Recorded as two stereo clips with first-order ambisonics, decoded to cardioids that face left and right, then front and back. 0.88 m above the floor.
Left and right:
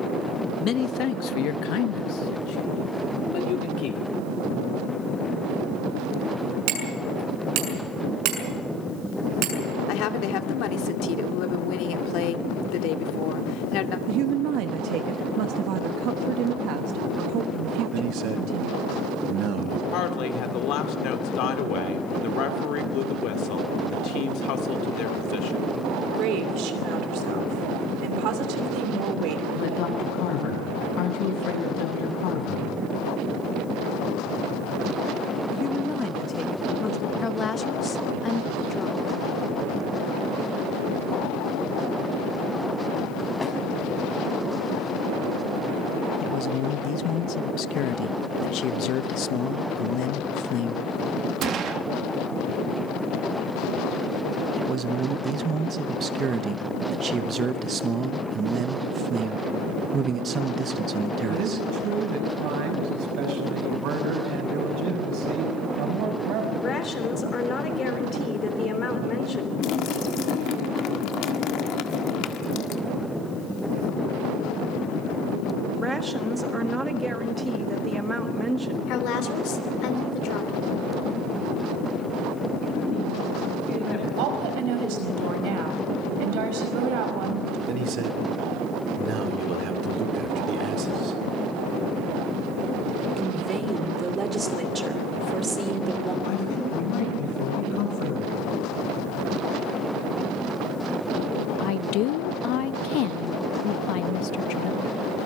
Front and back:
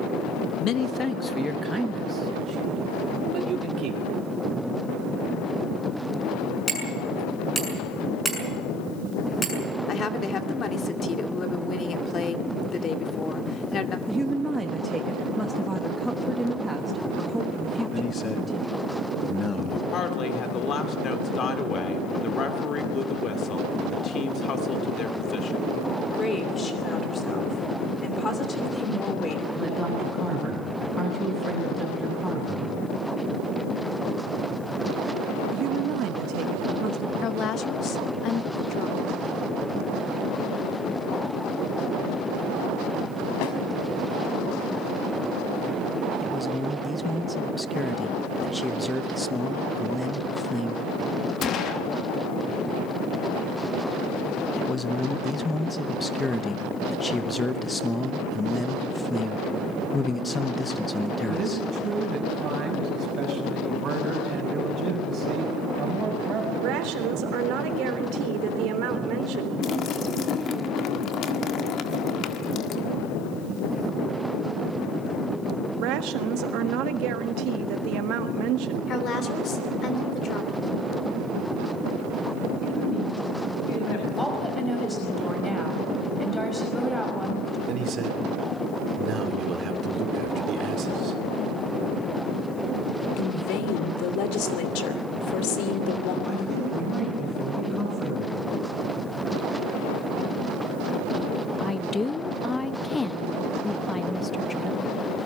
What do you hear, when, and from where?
0.6 s a man speaking: 30° left, 0.9 m; by 4.1 s 130° left, 2.5 m
6.7 s hammering: 80° right, 6.5 m
9.9 s a woman speaking: 60° left, 1.8 m
14.1 s a woman speaking: 95° right, 1.0 m
17.9 s a man speaking: 65° right, 1.3 m
19.9 s a woman speaking: 55° left, 2.5 m
26.2 s a woman speaking: 70° right, 3 m
29.5 s a woman speaking: 85° left, 9 m
35.5 s a woman speaking: 155° left, 0.6 m
37.2 s a woman speaking: 30° left, 1.0 m
43.4 s a snare drum: 15° left, 5 m
46.2 s a man speaking: 90° left, 0.7 m
51.4 s a gunshot: 45° right, 1.6 m
54.5 s a man speaking: 70° right, 1.0 m
61.3 s a man speaking: 120° right, 6 m
66.6 s a woman speaking: 155° left, 3.5 m
69.6 s a splash: 50° left, 1.6 m
75.8 s a woman speaking: 170° right, 1.5 m
78.9 s a woman speaking: 55° left, 3 m
82.6 s a woman speaking: 25° left, 5.5 m
84.2 s a woman speaking: 85° right, 5 m
87.7 s a man speaking: 130° right, 2.5 m
93.2 s a woman speaking: 20° right, 2.5 m
96.2 s a man speaking: 85° left, 9 m
101.6 s a woman speaking: 75° left, 0.5 m